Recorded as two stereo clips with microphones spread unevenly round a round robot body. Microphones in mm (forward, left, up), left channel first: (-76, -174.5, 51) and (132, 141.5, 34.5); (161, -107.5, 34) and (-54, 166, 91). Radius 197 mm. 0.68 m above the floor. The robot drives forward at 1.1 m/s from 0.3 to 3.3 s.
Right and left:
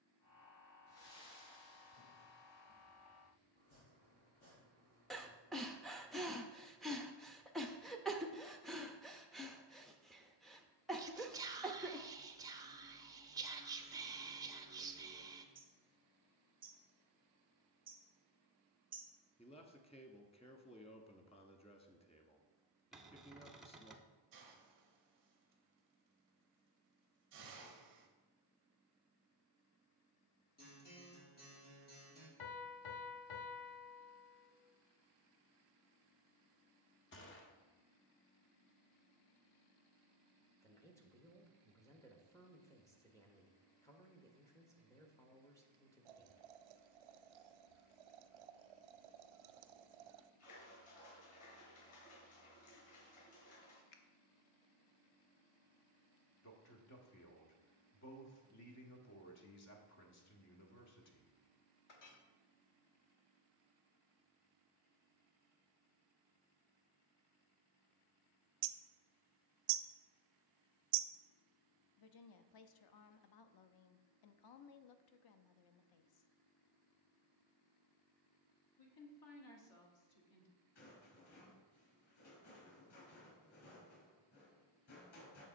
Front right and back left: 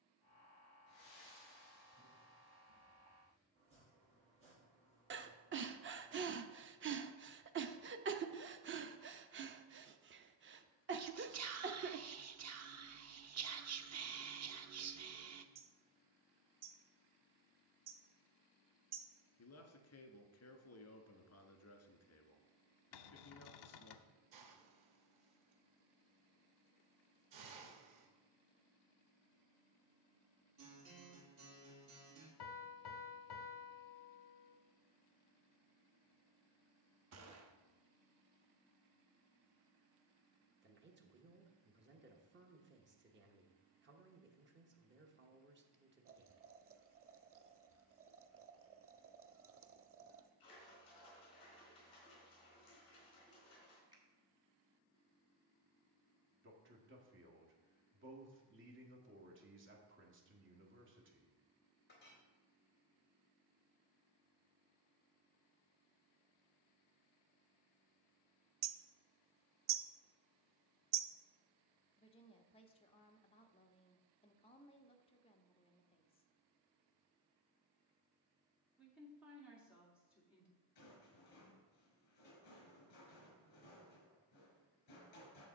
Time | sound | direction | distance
0.9 | breathing | 70° right | 4 m
3.5 | chopping | 175° right | 4.5 m
5.1 | breathing | 140° left | 0.6 m
11.0 | whispering | 125° left | 0.8 m
15.6 | hammering | 120° left | 1.0 m
19.4 | a man speaking | 50° right | 1.3 m
22.9 | a cupboard door | 35° right | 0.6 m
24.3 | a hiss | 110° left | 1.4 m
30.6 | a guitar | 170° left | 3 m
32.4 | a piano | 90° right | 1.0 m
37.1 | a gunshot | straight behind | 0.9 m
40.6 | a man speaking | 160° left | 1.1 m
46.0 | boiling | 70° left | 0.7 m
50.4 | a splash | 80° right | 3.5 m
53.9 | a finger snap | 150° right | 1.0 m
56.4 | a man speaking | 170° right | 1.6 m
61.9 | a clink | 110° right | 1.8 m
68.6 | hammering | 80° left | 0.6 m
72.0 | a woman speaking | 115° right | 0.8 m
78.8 | a woman speaking | 140° right | 1.9 m
80.8 | a rattle | 75° right | 4.5 m